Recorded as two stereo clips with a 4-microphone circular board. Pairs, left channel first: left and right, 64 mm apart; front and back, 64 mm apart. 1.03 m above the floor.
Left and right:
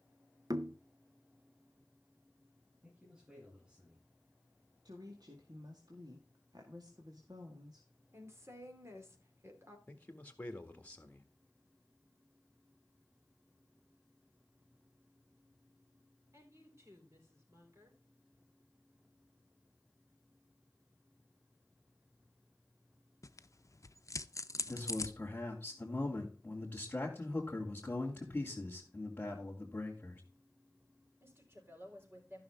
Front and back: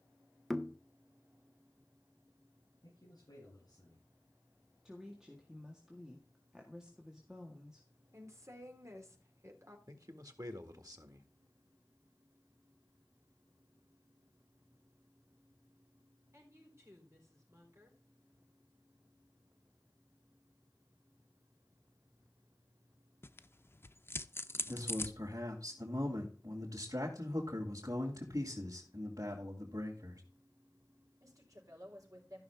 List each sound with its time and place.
0.5 s knocking: 90° right, 0.8 m
2.8 s a man speaking: 15° right, 9 m
4.8 s a woman speaking: 100° right, 1.9 m
8.1 s a woman speaking: 135° right, 2.5 m
9.9 s a man speaking: 160° left, 1.9 m
16.3 s a woman speaking: 135° right, 5 m
23.2 s tearing paper: 55° left, 0.6 m
24.7 s a man speaking: 155° left, 3 m
31.2 s a woman speaking: 140° right, 5 m